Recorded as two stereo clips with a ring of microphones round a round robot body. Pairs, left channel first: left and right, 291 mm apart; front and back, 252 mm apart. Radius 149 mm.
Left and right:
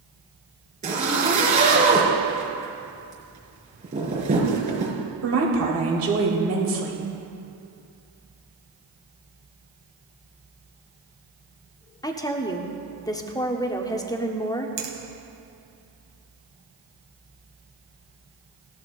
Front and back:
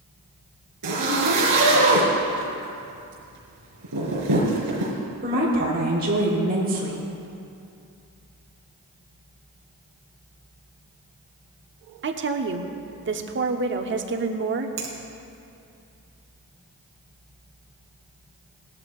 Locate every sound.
0.8 s a zipper: 155° right, 5 m
5.2 s a woman speaking: 125° right, 3 m
12.0 s a woman speaking: 165° left, 1.0 m
14.8 s a finger snap: 140° right, 2.5 m